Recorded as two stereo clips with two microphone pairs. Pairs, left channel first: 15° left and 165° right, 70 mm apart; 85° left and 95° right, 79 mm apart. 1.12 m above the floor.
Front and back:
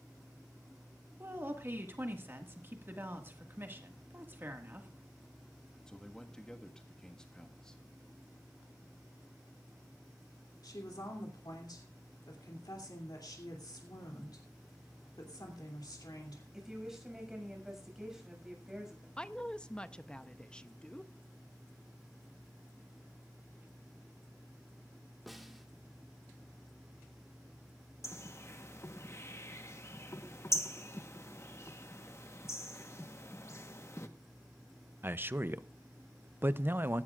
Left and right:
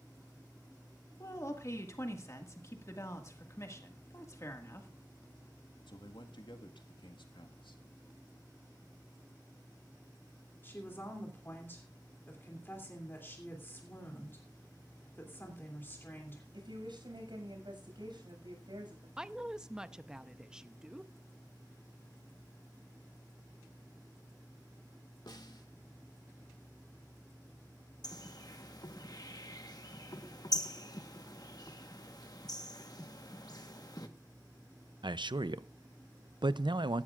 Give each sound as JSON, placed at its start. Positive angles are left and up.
{"t": 1.2, "sound": "a woman speaking", "azimuth_deg": 135, "distance_m": 1.8}
{"t": 5.9, "sound": "a man speaking", "azimuth_deg": 90, "distance_m": 1.6}
{"t": 10.6, "sound": "a woman speaking", "azimuth_deg": 25, "distance_m": 2.5}
{"t": 16.5, "sound": "a woman speaking", "azimuth_deg": -85, "distance_m": 6.0}
{"t": 19.2, "sound": "a woman speaking", "azimuth_deg": -35, "distance_m": 0.6}
{"t": 25.3, "sound": "a snare drum", "azimuth_deg": 105, "distance_m": 1.6}
{"t": 28.0, "sound": "a bird", "azimuth_deg": 55, "distance_m": 1.1}
{"t": 35.0, "sound": "a man speaking", "azimuth_deg": -110, "distance_m": 0.5}